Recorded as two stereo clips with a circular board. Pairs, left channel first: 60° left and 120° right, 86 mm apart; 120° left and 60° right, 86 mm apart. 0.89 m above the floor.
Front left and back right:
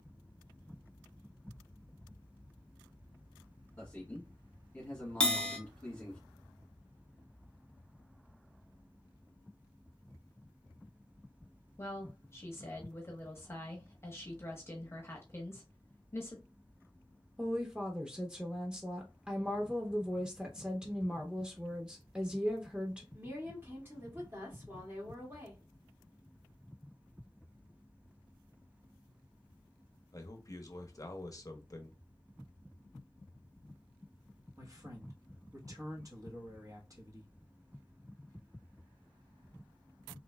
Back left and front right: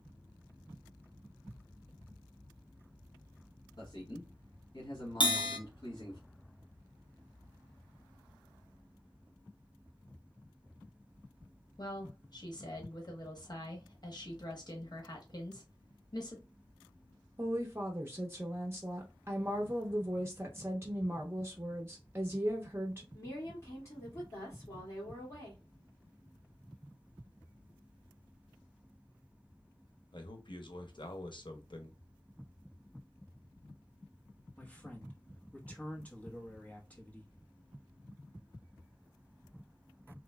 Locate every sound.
3.8 s a man speaking: 130° left, 1.4 m
5.2 s a bell: 140° left, 0.6 m
11.8 s a woman speaking: 115° left, 0.9 m
17.4 s a woman speaking: 50° right, 0.5 m
23.1 s a woman speaking: 175° left, 1.9 m
30.1 s a man speaking: 105° left, 0.7 m
34.6 s a man speaking: 165° right, 1.1 m